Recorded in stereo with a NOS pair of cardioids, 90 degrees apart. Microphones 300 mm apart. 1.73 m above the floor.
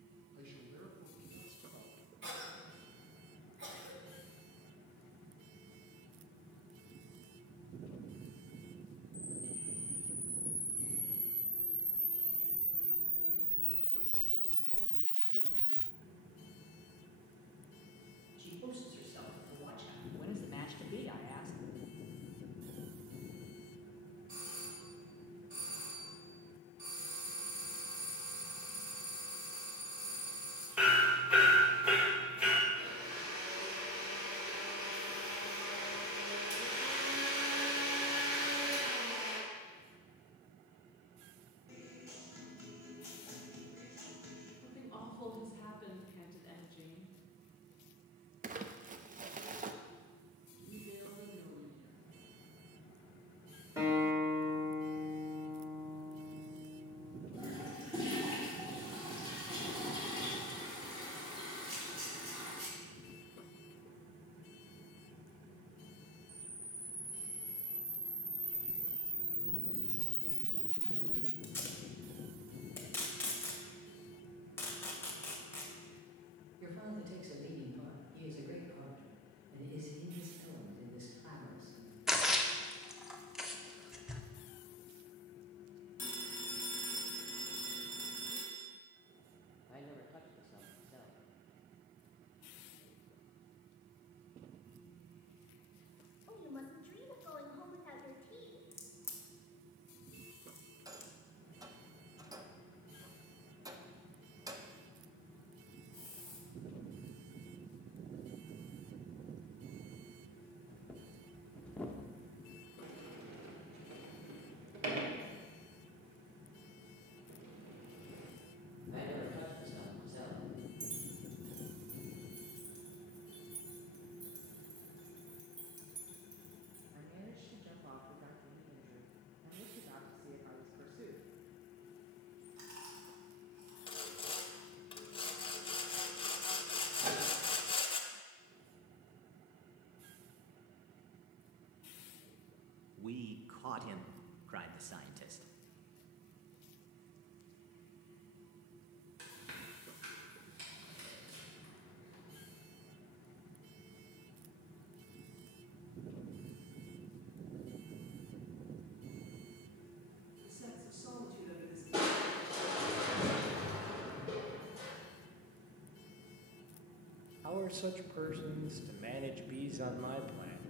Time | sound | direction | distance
0.3 | a man speaking | 65° right | 2 m
2.2 | a cough | 40° right | 2.5 m
9.1 | a camera shutter | 50° right | 3 m
18.4 | a man speaking | 35° right | 3.5 m
20.2 | a man speaking | 15° left | 1.2 m
24.3 | a doorbell | 30° right | 2.5 m
30.8 | hammering | 5° right | 1.9 m
32.8 | a blender | 45° right | 3.5 m
41.7 | a guitar | 10° right | 2 m
44.6 | a woman speaking | 15° left | 2 m
48.4 | crumpling | 25° right | 0.5 m
50.6 | a woman speaking | 50° right | 1.5 m
53.8 | a guitar | 10° right | 2.5 m
57.3 | a toilet flushing | 20° right | 3 m
61.6 | a camera shutter | 40° right | 3.5 m
66.3 | a camera shutter | 55° right | 2.5 m
71.4 | tape being pulled | 10° left | 1.6 m
76.6 | a man speaking | 60° right | 2.5 m
82.1 | a splash | straight ahead | 0.9 m
86.0 | a phone ringing | 10° left | 2.0 m
89.7 | a man speaking | 5° left | 1.0 m
96.3 | a woman speaking | 5° left | 1.7 m
98.7 | a crack | 10° left | 1.5 m
100.8 | a rattle | 10° right | 0.6 m
105.9 | a hiss | 5° left | 2.5 m
110.5 | breathing | 5° left | 0.8 m
112.8 | a sliding door | 65° right | 1.4 m
118.9 | a man speaking | 60° right | 3.5 m
120.8 | keys jangling | 50° right | 1.8 m
126.9 | a man speaking | 35° right | 0.8 m
132.6 | chewing | 65° right | 2 m
133.9 | sawing | 20° left | 0.7 m
137.0 | a microwave | 30° right | 1.2 m
143.0 | a man speaking | 60° right | 0.6 m
149.2 | chewing | 50° right | 3 m
160.4 | a woman speaking | 45° right | 3.5 m
161.9 | crushing | 20° right | 2.5 m
167.4 | a man speaking | 30° right | 0.7 m